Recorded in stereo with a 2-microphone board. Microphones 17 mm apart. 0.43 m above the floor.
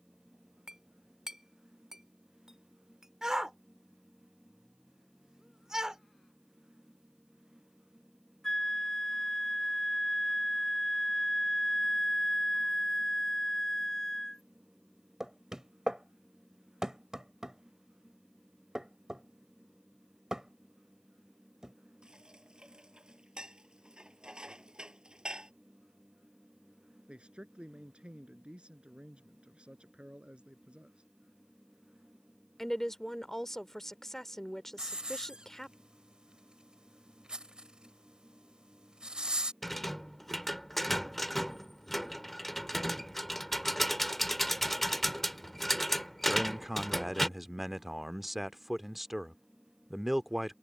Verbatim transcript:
They strictly maintained a decent arrangement of such apparel as they possessed. And it is one also for success in which a sufficient cap... Baron Conrad and his men-at-arms sat foot in stirrup. The milk-white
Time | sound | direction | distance
0.7 | a clink | 35° right (ahead or behind) | ?
3.2 | a shout | 30° right (ahead or behind) | ?
8.4 | a flute | 30° left (ahead or behind) | ?
15.2 | knocking | 35° right (ahead or behind) | ?
22.0 | dishes clattering | 50° right (ahead or behind) | ?
27.1 | a man speaking | 80° right | ?
32.6 | a woman speaking | 20° left (ahead or behind) | ?
34.8 | a hiss | 55° right (ahead or behind) | ?
39.6 | a rattle | 5° left (ahead or behind) | ?
46.3 | a man speaking | 10° right (ahead or behind) | ?